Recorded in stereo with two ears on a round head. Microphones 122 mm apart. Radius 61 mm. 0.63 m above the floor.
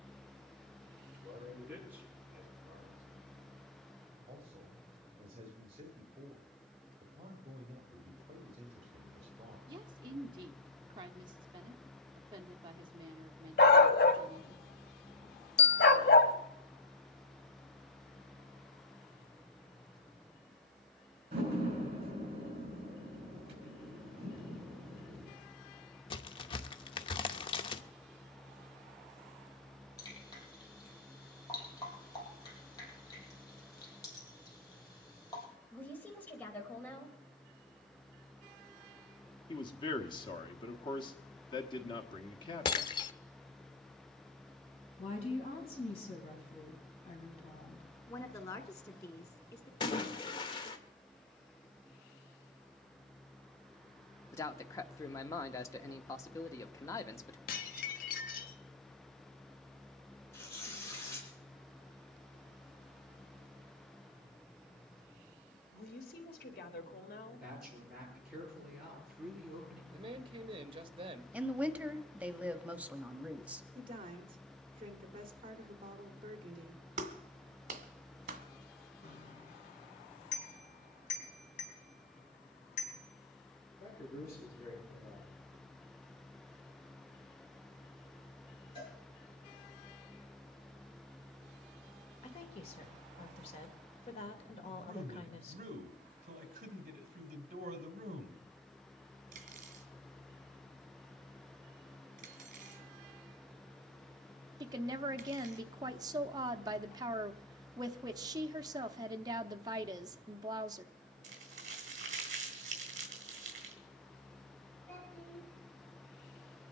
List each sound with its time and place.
1.1 s a man speaking: 15° right (ahead or behind), 7 m
4.3 s a man speaking: 40° right (ahead or behind), 1.8 m
9.7 s a woman speaking: 35° right (ahead or behind), 1.0 m
13.6 s a dog barking: 85° left, 1.3 m
15.6 s a bell: 40° left (ahead or behind), 1.3 m
21.3 s a door slam: 45° right (ahead or behind), 5 m
26.1 s a crack: 40° left (ahead or behind), 0.9 m
30.0 s dripping: 30° left (ahead or behind), 5.5 m
35.7 s a woman speaking: 15° left (ahead or behind), 2.5 m
39.5 s a man speaking: 35° left (ahead or behind), 1.4 m
42.6 s breaking glass: 30° left (ahead or behind), 0.6 m
45.0 s a woman speaking: 50° left (ahead or behind), 4.5 m
48.1 s a woman speaking: 25° left (ahead or behind), 1.1 m
49.8 s a splash: 40° left (ahead or behind), 1.5 m
54.3 s a man speaking: 25° left (ahead or behind), 0.9 m
57.5 s dishes clattering: 75° left (ahead or behind), 1.6 m
60.3 s tearing paper: 20° left (ahead or behind), 4.5 m
65.7 s a woman speaking: 75° left (ahead or behind), 2 m
67.3 s a woman speaking: 5° right (ahead or behind), 9.5 m
69.9 s a man speaking: 35° right (ahead or behind), 1.0 m
71.3 s a woman speaking: 10° right (ahead or behind), 0.9 m
73.8 s a woman speaking: 40° right (ahead or behind), 1.4 m
77.0 s a clap: 55° right (ahead or behind), 1.9 m
79.0 s a bicycle bell: 60° left (ahead or behind), 3.5 m
83.8 s a man speaking: 25° left (ahead or behind), 8.5 m
88.8 s a cowbell: 40° left (ahead or behind), 7.5 m
92.2 s a woman speaking: 50° left (ahead or behind), 1.9 m
94.6 s a man speaking: 60° right (ahead or behind), 2.0 m
99.3 s cutlery clinking: 65° right (ahead or behind), 2.5 m
104.6 s a woman speaking: 30° right (ahead or behind), 0.8 m
111.2 s crumpling: 55° right (ahead or behind), 3 m
114.9 s a child speaking: 20° left (ahead or behind), 8.5 m